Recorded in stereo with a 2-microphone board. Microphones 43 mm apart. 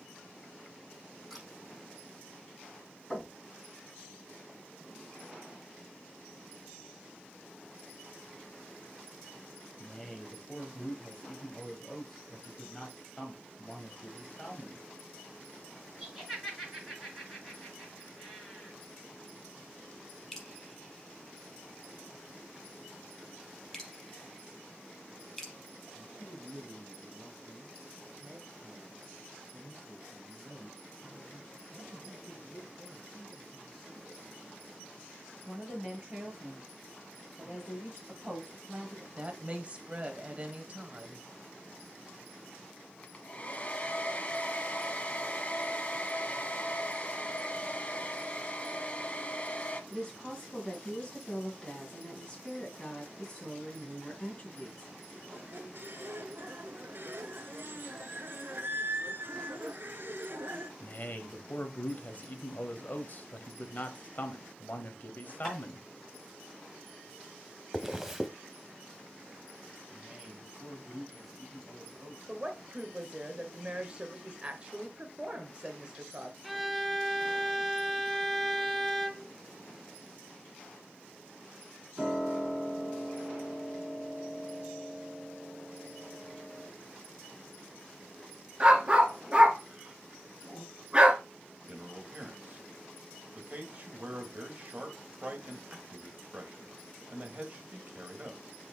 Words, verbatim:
Nay, the poor brute has eaten all his oats, but he could not stump one of his salmon. One of the men trailed him, but as they reached the post, planted it. That may spread at any time. It is possible that he was the bill of Daz and that the spirit guide the solar and lunar attributes. Nay, the poor brute has eaten all his oats, but he could not stomach one of Gibby's salmon. Nay, the poor brute has eaten all his oats. So what proof was there that the marriage service was actually performed, said Mister Cobb. Very sharp, bright, and active expression, and the head should be carried up.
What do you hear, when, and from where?
1.3 s a camera shutter: 10° right (ahead or behind), 4.5 m
3.1 s knocking: 10° left (ahead or behind), 4.5 m
9.8 s a man speaking: 10° left (ahead or behind), 1.5 m
16.0 s laughter: 10° right (ahead or behind), 5 m
20.3 s dripping: 5° left (ahead or behind), 5.5 m
25.9 s a man speaking: 5° left (ahead or behind), 3 m
31.7 s a man speaking: centre (ahead or behind), 3 m
35.5 s a woman speaking: 15° right (ahead or behind), 4 m
39.1 s a woman speaking: 30° right (ahead or behind), 1.2 m
43.0 s a hair dryer: 30° left (ahead or behind), 1.3 m
49.9 s a woman speaking: 15° left (ahead or behind), 2.5 m
55.1 s a squeak: 60° right (ahead or behind), 0.7 m
60.8 s a man speaking: 45° left (ahead or behind), 1.3 m
65.5 s tapping: 10° right (ahead or behind), 4 m
67.7 s a zipper: 10° right (ahead or behind), 0.7 m
69.9 s a man speaking: 10° right (ahead or behind), 2 m
72.3 s a woman speaking: 25° right (ahead or behind), 0.9 m
76.4 s a violin: centre (ahead or behind), 0.7 m
82.0 s a piano: 20° right (ahead or behind), 4 m
88.6 s a dog barking: 25° right (ahead or behind), 1.3 m
91.7 s a man speaking: 40° right (ahead or behind), 1.5 m